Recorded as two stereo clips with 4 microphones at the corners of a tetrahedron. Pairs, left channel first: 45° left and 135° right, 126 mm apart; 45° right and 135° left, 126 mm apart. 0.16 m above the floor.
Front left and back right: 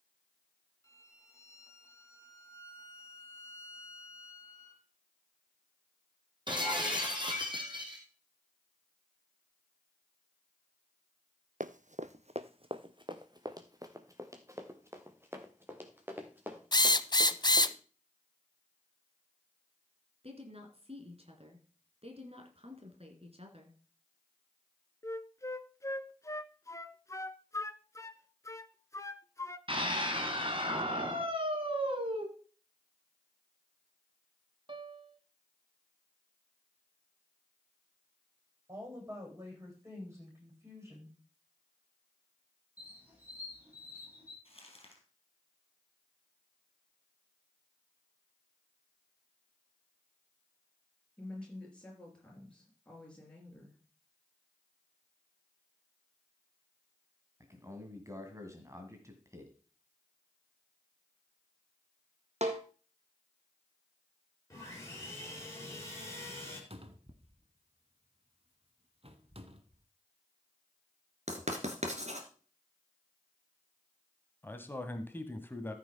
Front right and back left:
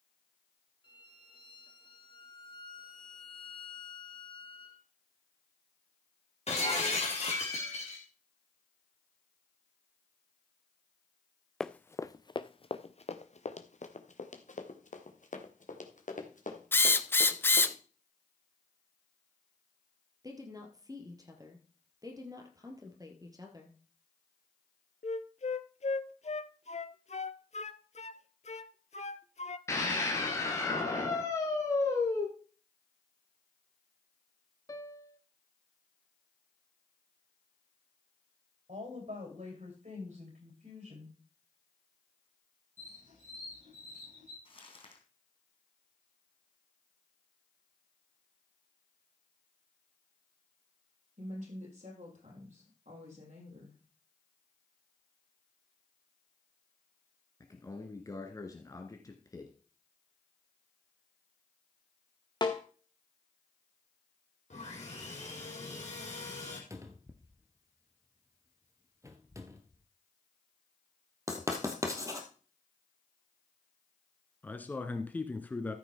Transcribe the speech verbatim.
They did not see each other. They did not contemplate each other. All about later things in confusion. He mentioned it several times, always in anger. I can only regard her as an object of pity. I saw him peeping through that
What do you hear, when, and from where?
0.8 s a violin: 15° right, 1.5 m
6.5 s breaking glass: 80° right, 2.5 m
11.6 s running footsteps: 130° right, 0.6 m; by 17.7 s 60° right, 3.5 m
16.7 s a drill: 15° left, 0.6 m
20.2 s a woman speaking: 165° right, 2.5 m
25.0 s a flute: 20° right, 0.6 m
29.7 s a scream: 105° right, 1.9 m
34.7 s a piano: 100° right, 0.7 m
38.7 s a woman speaking: 155° left, 10 m
42.8 s a squeak: 145° left, 6.5 m
44.5 s crumpling: straight ahead, 3 m
51.2 s a woman speaking: 125° left, 4.5 m
57.4 s a man speaking: 85° right, 1.8 m
62.4 s a snare drum: 100° right, 1.5 m
64.5 s sawing: 20° right, 4.5 m
66.7 s a cupboard door: 165° right, 1.2 m
71.3 s writing: 160° right, 2 m
74.4 s a man speaking: 5° left, 1.2 m